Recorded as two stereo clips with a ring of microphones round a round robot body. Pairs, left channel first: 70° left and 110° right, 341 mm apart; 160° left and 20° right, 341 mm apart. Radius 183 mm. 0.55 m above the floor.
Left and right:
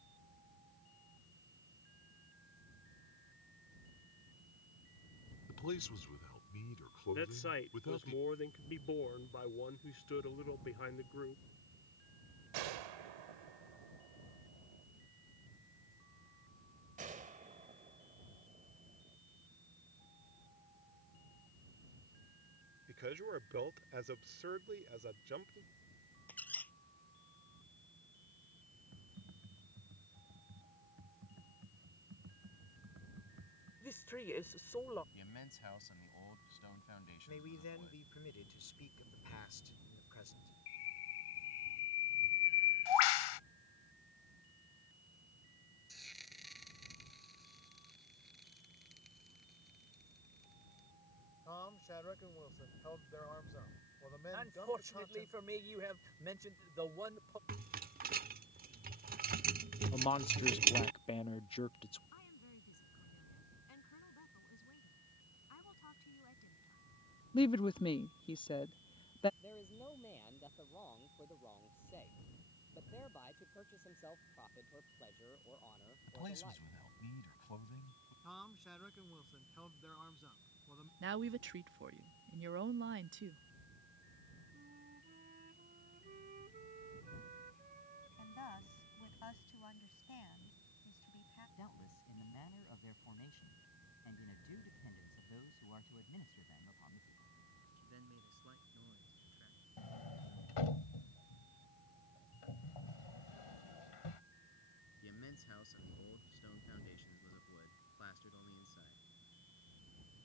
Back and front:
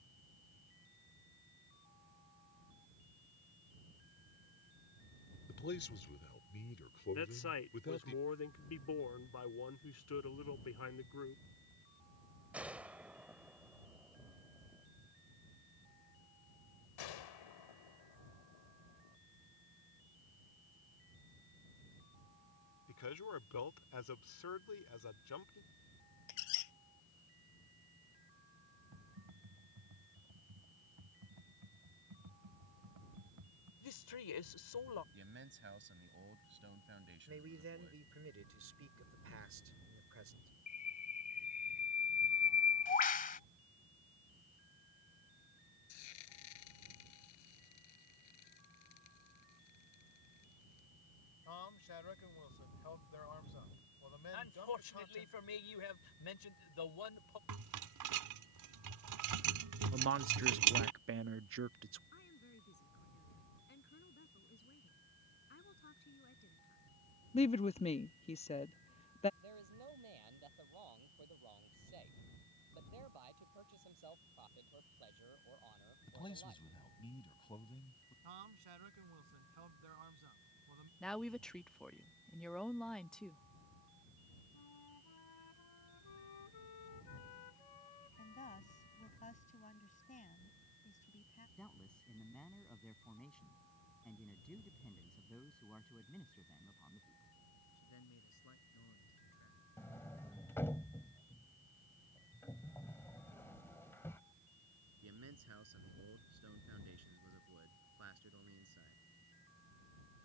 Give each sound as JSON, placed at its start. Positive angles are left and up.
{"t": 5.5, "sound": "a man speaking", "azimuth_deg": 100}
{"t": 7.1, "sound": "a man speaking", "azimuth_deg": 115}
{"t": 12.5, "sound": "a gunshot", "azimuth_deg": -110}
{"t": 17.0, "sound": "a gunshot", "azimuth_deg": 175}
{"t": 22.9, "sound": "a man speaking", "azimuth_deg": -170}
{"t": 26.3, "sound": "a squeak", "azimuth_deg": 150}
{"t": 28.9, "sound": "typing on a keyboard", "azimuth_deg": -60}
{"t": 33.8, "sound": "a woman speaking", "azimuth_deg": 150}
{"t": 35.1, "sound": "a man speaking", "azimuth_deg": 35}
{"t": 37.3, "sound": "a man speaking", "azimuth_deg": 30}
{"t": 40.7, "sound": "a bird", "azimuth_deg": 90}
{"t": 45.9, "sound": "frying", "azimuth_deg": 155}
{"t": 51.5, "sound": "a man speaking", "azimuth_deg": 150}
{"t": 54.3, "sound": "a man speaking", "azimuth_deg": 165}
{"t": 57.5, "sound": "a rattle", "azimuth_deg": -50}
{"t": 59.9, "sound": "a man speaking", "azimuth_deg": 0}
{"t": 62.1, "sound": "a woman speaking", "azimuth_deg": 95}
{"t": 67.3, "sound": "a woman speaking", "azimuth_deg": 120}
{"t": 69.4, "sound": "a man speaking", "azimuth_deg": -15}
{"t": 76.1, "sound": "a man speaking", "azimuth_deg": 80}
{"t": 78.2, "sound": "a man speaking", "azimuth_deg": -25}
{"t": 81.0, "sound": "a woman speaking", "azimuth_deg": -115}
{"t": 84.5, "sound": "a flute", "azimuth_deg": 180}
{"t": 88.2, "sound": "a woman speaking", "azimuth_deg": 90}
{"t": 91.6, "sound": "a man speaking", "azimuth_deg": 70}
{"t": 97.8, "sound": "a man speaking", "azimuth_deg": -160}
{"t": 99.8, "sound": "a sliding door", "azimuth_deg": 75}
{"t": 105.0, "sound": "a man speaking", "azimuth_deg": 25}